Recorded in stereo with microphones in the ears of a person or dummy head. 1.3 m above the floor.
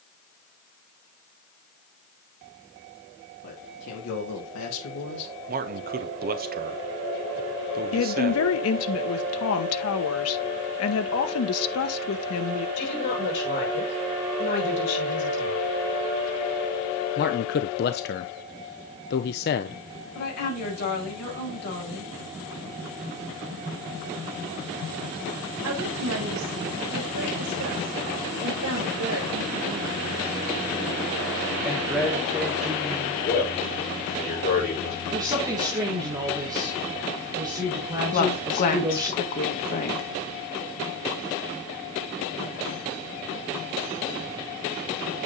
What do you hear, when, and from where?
3.4 s a man speaking: 55° left (ahead or behind), 2.5 m; by 5.3 s 65° left (ahead or behind), 1.2 m
5.5 s a man speaking: 45° right (ahead or behind), 0.8 m
7.9 s a woman speaking: 75° left (ahead or behind), 1.1 m
12.8 s a woman speaking: 55° left (ahead or behind), 6.5 m
17.2 s a man speaking: 50° left (ahead or behind), 0.5 m
20.1 s a woman speaking: 55° left (ahead or behind), 5.5 m
25.6 s a woman speaking: 65° right (ahead or behind), 2.5 m
31.6 s a woman speaking: centre (ahead or behind), 1.2 m
33.2 s a man speaking: 50° left (ahead or behind), 6.5 m
35.1 s a woman speaking: 20° right (ahead or behind), 2.5 m
38.1 s a woman speaking: 45° left (ahead or behind), 1.5 m